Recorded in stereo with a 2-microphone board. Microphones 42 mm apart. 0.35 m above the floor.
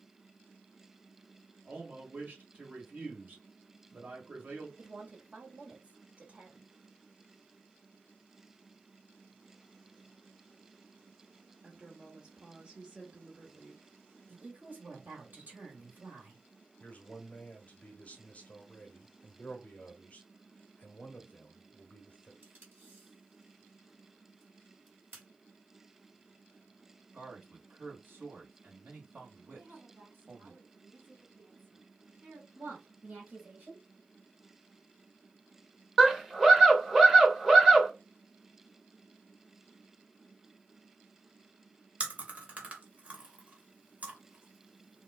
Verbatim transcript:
Alma wished to refuse, but I prevailed. It wanted five minutes to ten. After a moment's pause, he said deliberately, "The Eagles were about to turn and fly. There's one man to be dismissed already, and there'll be others, and one of them will be the fifth." Guards with curved swords and many-thonged whips hold it. What? The accusation?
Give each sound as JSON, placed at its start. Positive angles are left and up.
{"t": 1.6, "sound": "a man speaking", "side_deg": -40, "distance_m": 1.9}
{"t": 4.8, "sound": "a woman speaking", "side_deg": -35, "distance_m": 1.3}
{"t": 11.6, "sound": "a woman speaking", "side_deg": -20, "distance_m": 1.5}
{"t": 14.3, "sound": "a woman speaking", "side_deg": -40, "distance_m": 1.8}
{"t": 16.8, "sound": "a man speaking", "side_deg": 30, "distance_m": 0.9}
{"t": 22.4, "sound": "tape being pulled", "side_deg": -45, "distance_m": 2.5}
{"t": 27.1, "sound": "a man speaking", "side_deg": -55, "distance_m": 1.6}
{"t": 29.6, "sound": "a woman speaking", "side_deg": -50, "distance_m": 1.7}
{"t": 32.5, "sound": "a woman speaking", "side_deg": -40, "distance_m": 1.7}
{"t": 36.0, "sound": "a scream", "side_deg": -10, "distance_m": 0.8}
{"t": 42.0, "sound": "chewing", "side_deg": -30, "distance_m": 1.2}